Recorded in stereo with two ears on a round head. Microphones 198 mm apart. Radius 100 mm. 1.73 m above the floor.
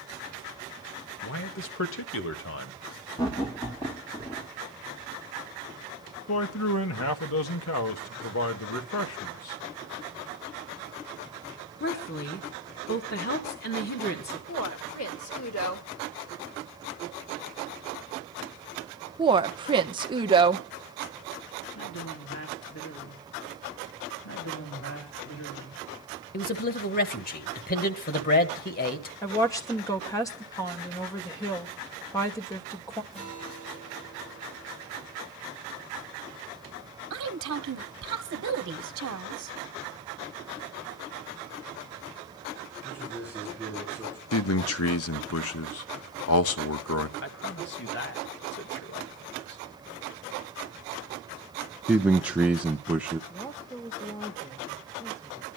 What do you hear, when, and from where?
1.2 s a man speaking: 65° left (ahead or behind), 1.5 m
3.2 s laughter: 20° left (ahead or behind), 3.5 m
6.3 s a man speaking: 75° left (ahead or behind), 1.5 m
11.8 s a woman speaking: 50° left (ahead or behind), 4.5 m
14.5 s a woman speaking: 70° left (ahead or behind), 2 m
19.2 s a woman speaking: 20° right (ahead or behind), 1.1 m
21.8 s a woman speaking: 65° left (ahead or behind), 4.5 m
24.2 s a woman speaking: 70° left (ahead or behind), 7 m
26.3 s a man speaking: 40° left (ahead or behind), 1.3 m
29.2 s a woman speaking: 15° left (ahead or behind), 2 m
33.1 s a guitar: 30° left (ahead or behind), 7.5 m
37.1 s a woman speaking: 70° right (ahead or behind), 1.3 m
42.8 s a man speaking: 10° left (ahead or behind), 9 m
44.3 s a man speaking: 75° left (ahead or behind), 1.0 m
47.2 s a man speaking: 55° left (ahead or behind), 2.0 m
51.9 s a man speaking: 5° right (ahead or behind), 0.7 m
53.3 s a woman speaking: 15° left (ahead or behind), 2.5 m